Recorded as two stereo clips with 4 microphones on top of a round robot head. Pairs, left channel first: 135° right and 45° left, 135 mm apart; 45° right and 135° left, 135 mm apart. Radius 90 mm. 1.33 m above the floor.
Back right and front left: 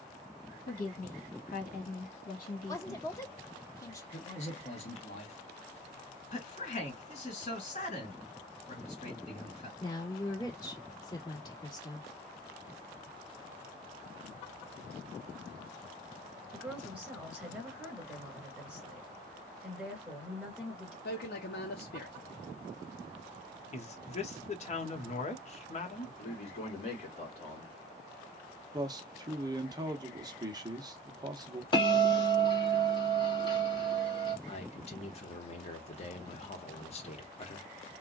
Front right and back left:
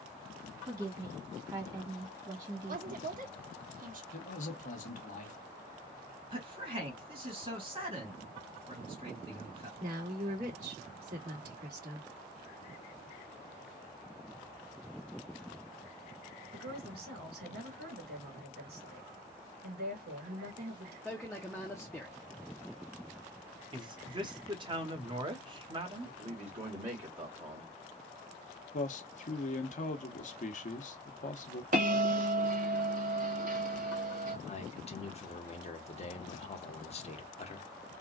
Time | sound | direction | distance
0.7 | a woman speaking | 165° right | 1.7 m
2.7 | a woman speaking | 160° left | 1.5 m
4.1 | a man speaking | 85° right | 1.3 m
6.3 | a man speaking | 175° right | 2.5 m
9.8 | a woman speaking | 170° left | 1.8 m
16.5 | a woman speaking | 140° left | 2 m
21.1 | a man speaking | 135° right | 0.8 m
23.7 | a man speaking | 170° right | 1.3 m
26.0 | a man speaking | straight behind | 1.6 m
28.7 | a man speaking | 15° right | 0.9 m
31.7 | a bell | 170° left | 1.6 m
34.5 | a man speaking | 90° right | 1.0 m